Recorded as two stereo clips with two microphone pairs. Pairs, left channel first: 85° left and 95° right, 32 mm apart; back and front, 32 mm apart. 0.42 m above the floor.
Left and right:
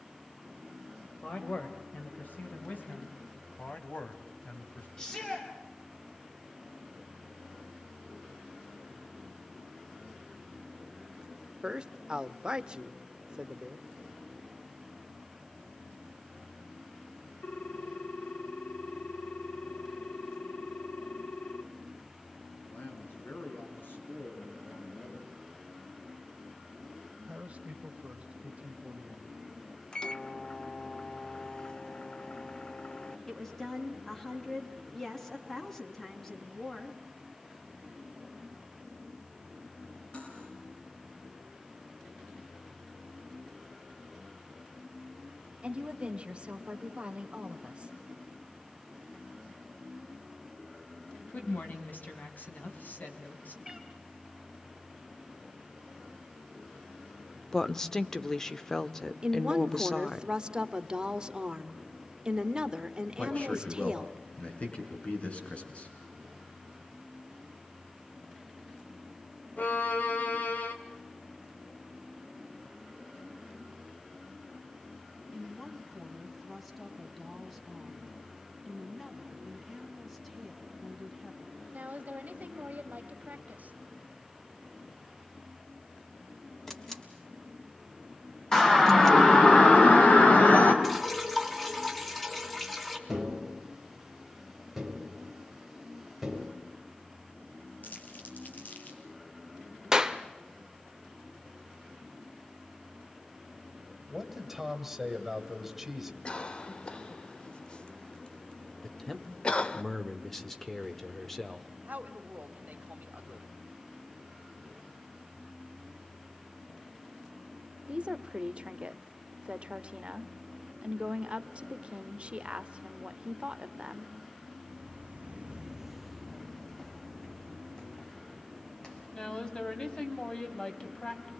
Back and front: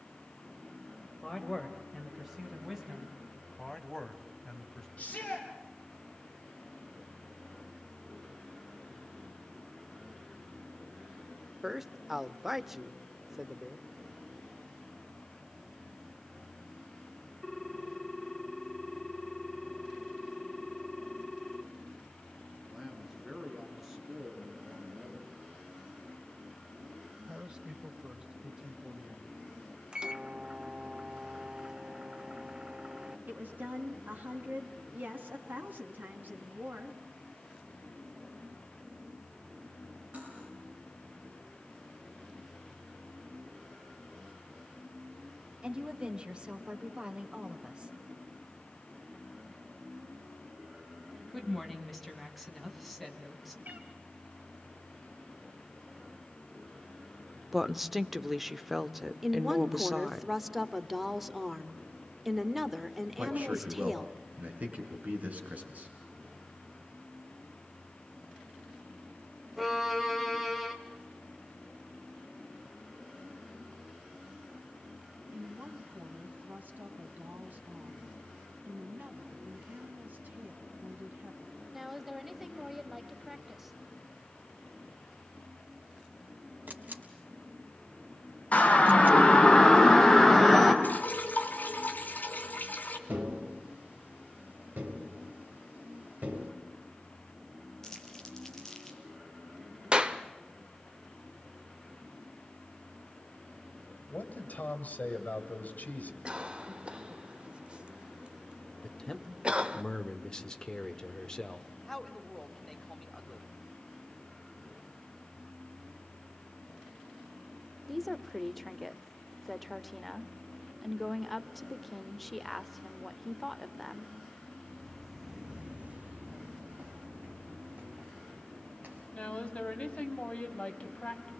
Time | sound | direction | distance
1.2 | a man speaking | 105° left | 2 m
3.6 | a man speaking | 110° left | 2.5 m
5.0 | a shout | 140° left | 7.5 m
11.6 | a man speaking | 70° right | 0.8 m
17.4 | a ringtone | 100° left | 0.9 m
22.7 | a man speaking | 80° left | 4.5 m
27.2 | a man speaking | 60° right | 2 m
29.9 | a microwave | 45° left | 0.8 m
33.3 | a woman speaking | 5° left | 3.5 m
40.1 | cutlery clinking | 40° left | 7.5 m
45.6 | a woman speaking | 55° right | 2 m
51.3 | a woman speaking | 90° left | 3.5 m
53.6 | a cat meowing | 20° right | 2.5 m
57.5 | a woman speaking | 75° left | 0.8 m
59.2 | a woman speaking | 80° right | 1.3 m
63.2 | a man speaking | 40° left | 5 m
69.6 | a violin | 90° left | 2 m
75.3 | a woman speaking | 5° right | 3 m
81.7 | a woman speaking | 80° right | 2 m
86.7 | a camera shutter | 10° left | 3.5 m
88.5 | a siren | 150° left | 3.5 m
90.8 | dripping | 165° left | 3 m
93.1 | tapping | 15° right | 3 m
97.8 | crumpling | 105° left | 3 m
99.9 | a clap | 35° right | 1.3 m
104.1 | a man speaking | straight behind | 3 m
106.2 | a cough | 40° left | 1.1 m
108.8 | a man speaking | 155° left | 1.5 m
111.8 | a man speaking | 100° right | 2 m
117.9 | a woman speaking | 90° right | 1.0 m
124.7 | footsteps | 105° right | 0.9 m
129.1 | a woman speaking | 140° left | 2.5 m